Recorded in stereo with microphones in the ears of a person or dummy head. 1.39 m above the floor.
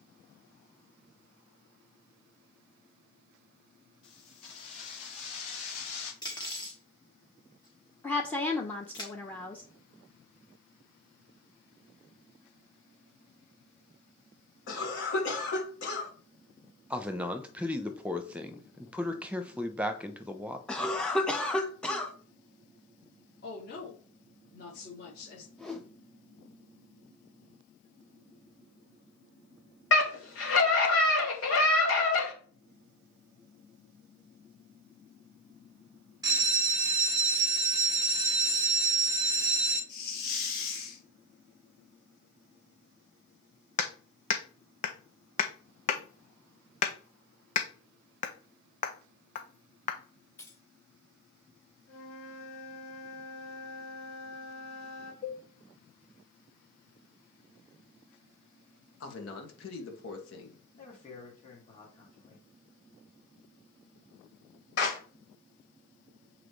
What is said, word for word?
Perhaps I am a monster when aroused. Avenant pitied the poor thing and put her carefully back into the water. Oh no, not so much as... Avenant pitied the poor thing. Never fear, returned Bob confidently.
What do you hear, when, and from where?
4.0 s keys jangling: 35° left (ahead or behind), 4 m; by 6.1 s 55° left (ahead or behind), 5 m
6.2 s cutlery clinking: 25° left (ahead or behind), 1.4 m
8.0 s a woman speaking: 10° left (ahead or behind), 0.8 m
14.7 s a cough: 70° left (ahead or behind), 4 m
16.9 s a man speaking: 10° right (ahead or behind), 0.9 m
20.7 s a cough: 5° left (ahead or behind), 1.3 m
23.4 s a woman speaking: 60° left (ahead or behind), 3 m
25.6 s a whoosh: 5° left (ahead or behind), 1.1 m
29.9 s a scream: 85° left, 3.5 m
36.2 s a bell: 25° right (ahead or behind), 1.7 m
39.9 s a hiss: 55° left (ahead or behind), 1.7 m
43.8 s hammering: 40° left (ahead or behind), 1.1 m
50.4 s keys jangling: 15° left (ahead or behind), 1.1 m
51.9 s a flute: 70° left (ahead or behind), 3 m
55.2 s a cowbell: 40° left (ahead or behind), 1.7 m
59.0 s a man speaking: 75° left (ahead or behind), 2 m
60.7 s a man speaking: 30° left (ahead or behind), 2.5 m
64.8 s a clap: 60° left (ahead or behind), 4.5 m